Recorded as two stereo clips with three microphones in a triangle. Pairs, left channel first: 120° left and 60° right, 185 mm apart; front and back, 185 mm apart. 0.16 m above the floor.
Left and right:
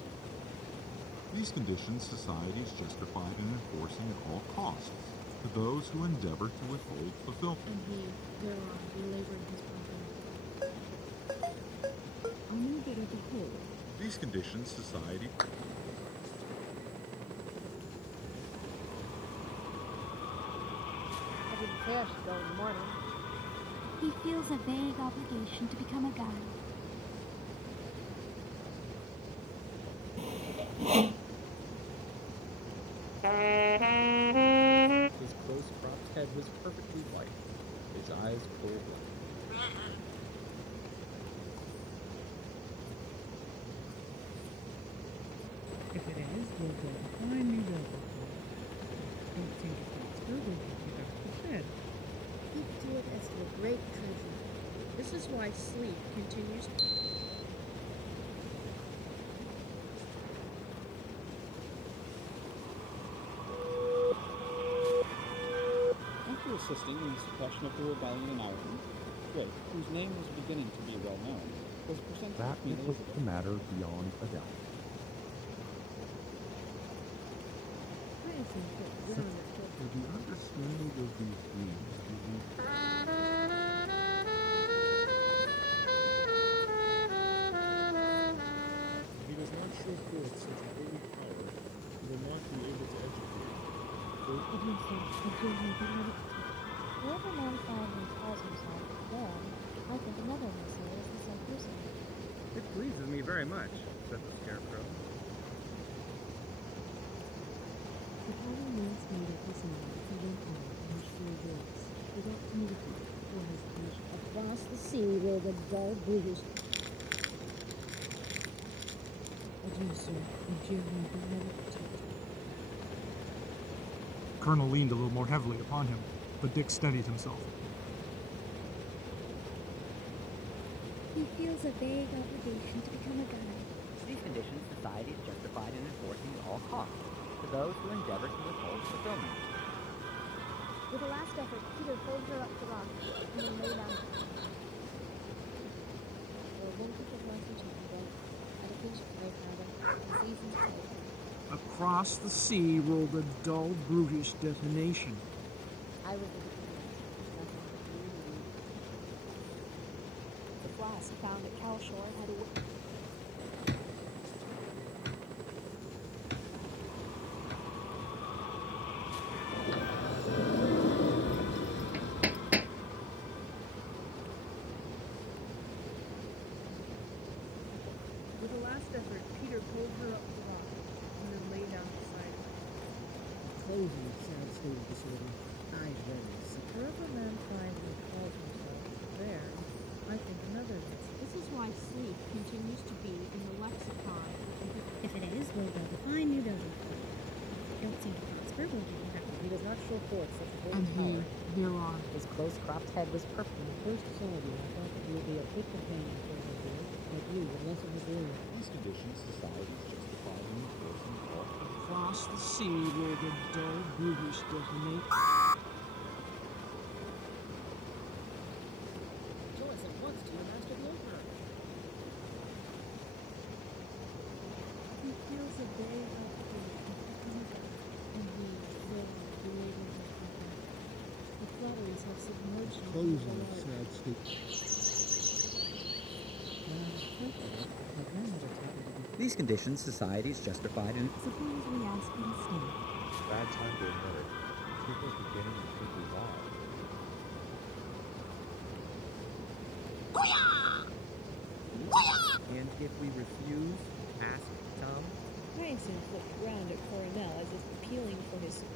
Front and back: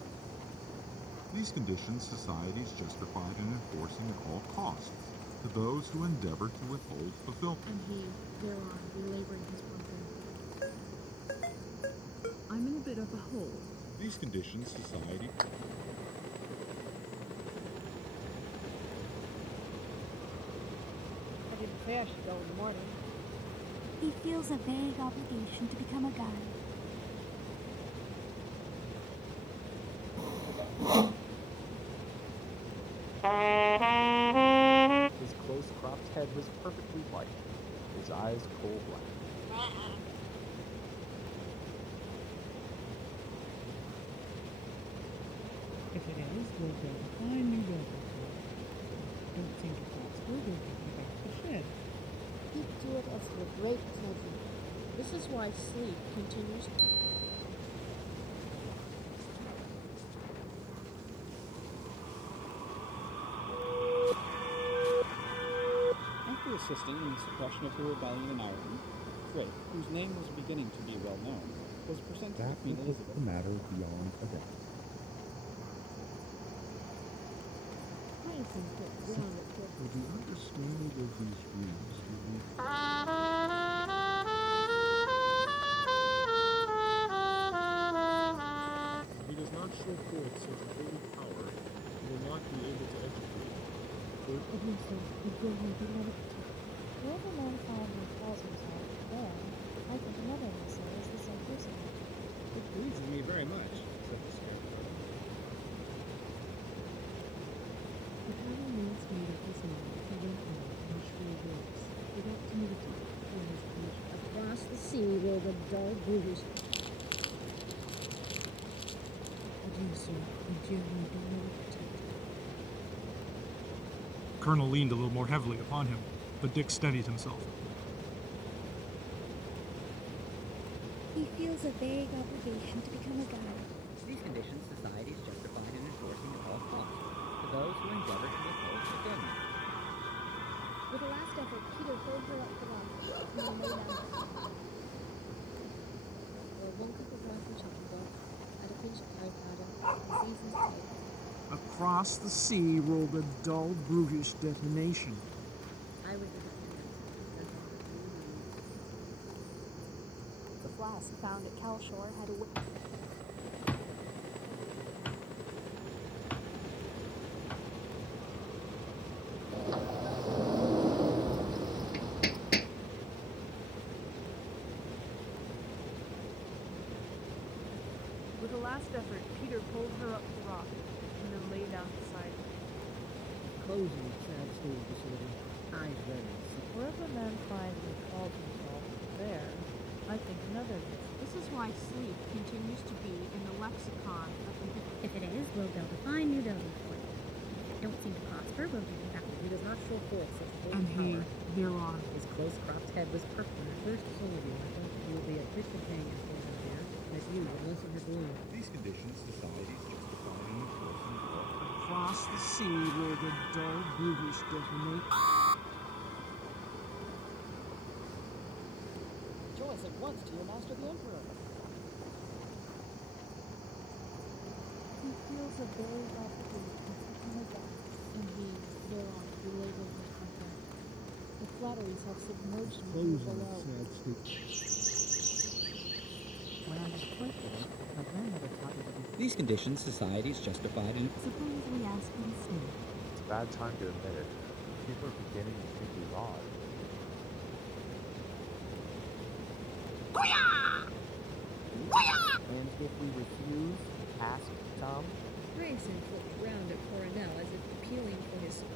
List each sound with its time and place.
1.3 s a man speaking: 145° left
7.7 s a woman speaking: 120° right
10.6 s a ringtone: 10° left
12.5 s a woman speaking: 95° left
14.0 s a man speaking: 30° left
15.4 s a clap: 145° left
21.5 s a woman speaking: 125° right
24.0 s a woman speaking: 130° right
30.2 s sawing: 110° right
33.2 s a trumpet: 90° right
35.2 s a man speaking: 75° right
39.5 s a cat meowing: 125° left
45.9 s a woman speaking: 45° right
52.5 s a woman speaking: 65° right
55.0 s a woman speaking: 60° right
56.8 s a chime: 65° left
63.5 s an alarm: 115° right
66.3 s a man speaking: 120° right
72.4 s a man speaking: 140° right
78.2 s a woman speaking: 130° left
79.8 s a man speaking: 175° left
82.6 s a trumpet: 90° right
89.1 s a man speaking: 55° right
94.5 s a woman speaking: 135° left
97.0 s a woman speaking: 55° left
102.5 s a man speaking: 40° left
108.3 s a woman speaking: 165° left
114.1 s a woman speaking: 10° right
116.6 s crumpling: 60° right
119.6 s a woman speaking: 5° right
124.4 s a man speaking: 90° left
131.2 s a woman speaking: 145° left
134.1 s a man speaking: 160° right
140.9 s a woman speaking: 135° right
143.0 s laughter: 70° right
146.6 s a woman speaking: 25° right
149.8 s a dog barking: 60° right
151.5 s a woman speaking: 125° right
156.0 s a woman speaking: 170° right
160.6 s a woman speaking: 115° right
162.6 s an alarm clock: 80° right
169.5 s a sliding door: 115° left
171.9 s hammering: 20° left
178.4 s a woman speaking: 90° right
183.4 s a man speaking: 100° left
186.7 s a woman speaking: 85° right
191.2 s a woman speaking: 85° right
195.0 s a woman speaking: 80° left
199.3 s a man speaking: 15° right
200.7 s a woman speaking: 65° left
202.1 s a man speaking: 170° right
203.6 s a man speaking: 5° right
208.5 s a man speaking: straight behind
211.6 s a woman speaking: 65° right
215.1 s an alarm: straight behind
219.6 s a man speaking: 125° left
225.0 s a woman speaking: 70° right
228.1 s a woman speaking: 115° left
232.7 s a man speaking: 150° right
234.2 s a bird: 15° right
236.7 s a man speaking: 95° right
239.2 s a man speaking: 130° right
241.2 s a woman speaking: 120° right
243.2 s a man speaking: 90° left
250.1 s a shout: 80° left
252.5 s a man speaking: 70° right
255.6 s a woman speaking: 170° left